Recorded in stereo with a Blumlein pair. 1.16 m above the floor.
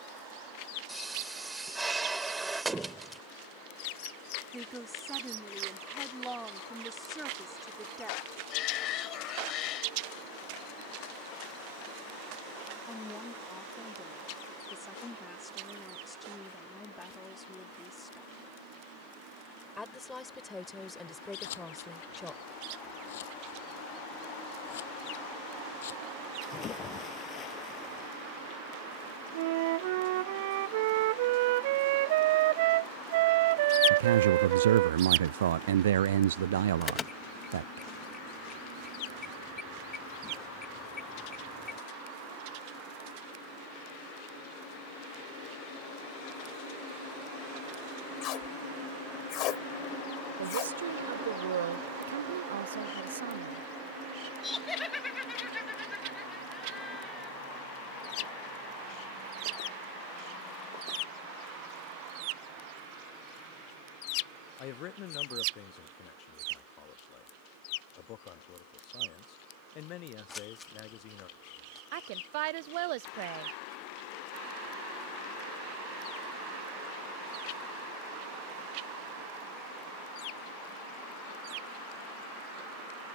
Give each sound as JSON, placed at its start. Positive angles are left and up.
{"t": 0.9, "sound": "a pop", "azimuth_deg": -10}
{"t": 4.5, "sound": "a woman speaking", "azimuth_deg": -5}
{"t": 8.5, "sound": "a shout", "azimuth_deg": 35}
{"t": 12.9, "sound": "a woman speaking", "azimuth_deg": 10}
{"t": 19.8, "sound": "a woman speaking", "azimuth_deg": 10}
{"t": 21.4, "sound": "scissors", "azimuth_deg": 55}
{"t": 26.4, "sound": "a splash", "azimuth_deg": 25}
{"t": 29.3, "sound": "a flute", "azimuth_deg": -50}
{"t": 33.9, "sound": "a man speaking", "azimuth_deg": -60}
{"t": 36.8, "sound": "an alarm", "azimuth_deg": 20}
{"t": 48.2, "sound": "tape being pulled", "azimuth_deg": 40}
{"t": 50.4, "sound": "a woman speaking", "azimuth_deg": -65}
{"t": 52.0, "sound": "a woman speaking", "azimuth_deg": -65}
{"t": 54.4, "sound": "laughter", "azimuth_deg": 10}
{"t": 64.6, "sound": "a man speaking", "azimuth_deg": 40}
{"t": 70.3, "sound": "scissors", "azimuth_deg": 15}
{"t": 71.9, "sound": "a woman speaking", "azimuth_deg": -50}